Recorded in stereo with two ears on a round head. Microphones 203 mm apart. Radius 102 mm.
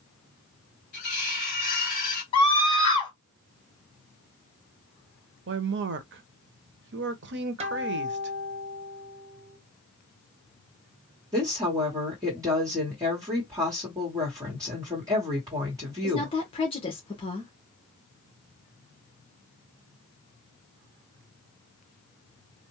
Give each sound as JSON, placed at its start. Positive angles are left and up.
{"t": 0.9, "sound": "cutlery clinking", "side_deg": 35, "distance_m": 1.8}
{"t": 2.3, "sound": "a scream", "side_deg": 20, "distance_m": 1.4}
{"t": 5.5, "sound": "a woman speaking", "side_deg": -50, "distance_m": 0.6}
{"t": 7.6, "sound": "a guitar", "side_deg": -25, "distance_m": 0.7}
{"t": 11.3, "sound": "a woman speaking", "side_deg": -15, "distance_m": 1.3}
{"t": 16.0, "sound": "a woman speaking", "side_deg": 25, "distance_m": 0.9}